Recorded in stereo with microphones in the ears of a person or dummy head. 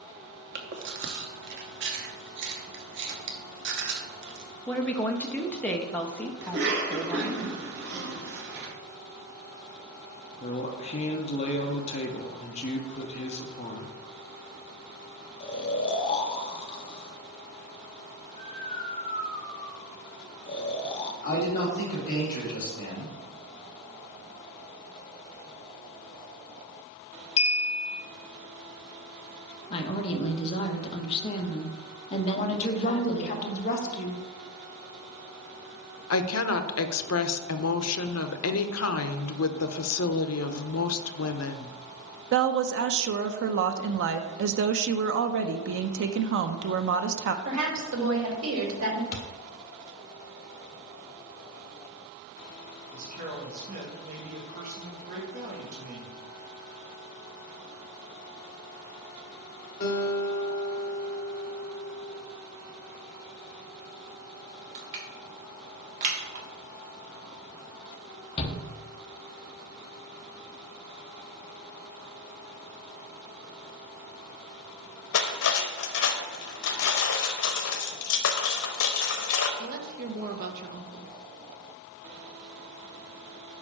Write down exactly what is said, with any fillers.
What are we going to do today, Kelsey? Well, hands lay on the table, and Jude put his upon it. I did not think of danger just then. I ardently desired to understand them, and then wanted to run to the captain's rescue. I cannot express emotion of any kind with the facility of most women. Belle was as sure of her lot in life as though she were already being taken home to her modest house. Perhaps the boy had feared that... Miss Carolyn Smith may be a person of great value to me. Let's hear more about your uncle.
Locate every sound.
0.6 s chewing: 50° right (ahead or behind), 0.7 m
4.7 s a woman speaking: 5° left (ahead or behind), 0.8 m
6.4 s a cough: 60° right (ahead or behind), 1.9 m
10.4 s a man speaking: 30° left (ahead or behind), 0.6 m
15.4 s snoring: 30° left (ahead or behind), 1.2 m
21.2 s a man speaking: 50° left (ahead or behind), 2 m
27.4 s a clink: 30° left (ahead or behind), 0.8 m
29.7 s a woman speaking: 30° left (ahead or behind), 1.0 m
32.3 s a woman speaking: 40° left (ahead or behind), 1.1 m
36.1 s a woman speaking: 70° left (ahead or behind), 0.7 m
42.3 s a woman speaking: 60° right (ahead or behind), 0.5 m
47.5 s a woman speaking: 80° right, 2 m
49.1 s a thud: 50° left (ahead or behind), 1.2 m
52.9 s a man speaking: 45° right (ahead or behind), 2 m
59.8 s a guitar: 55° left (ahead or behind), 1.4 m
64.8 s crushing: 45° right (ahead or behind), 1.8 m
68.4 s a shout: 30° left (ahead or behind), 0.9 m
75.1 s cutlery clinking: 70° left (ahead or behind), 0.8 m
79.6 s a woman speaking: 50° right (ahead or behind), 0.9 m